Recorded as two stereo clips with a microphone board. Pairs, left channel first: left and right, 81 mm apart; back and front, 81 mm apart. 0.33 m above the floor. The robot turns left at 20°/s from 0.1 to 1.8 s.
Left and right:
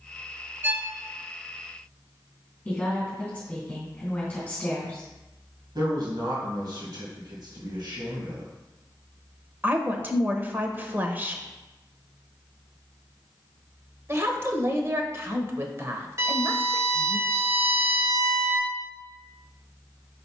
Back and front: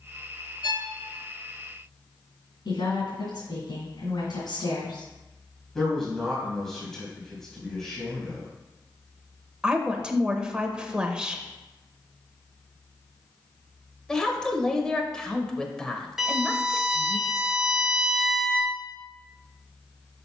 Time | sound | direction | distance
0.6 | a violin | 155° right | 1.0 m
2.6 | a woman speaking | 170° left | 2.5 m
5.8 | a man speaking | 95° right | 2.5 m
9.6 | a woman speaking | 60° right | 0.9 m
14.1 | a woman speaking | 105° right | 1.1 m
16.2 | a violin | 80° right | 0.9 m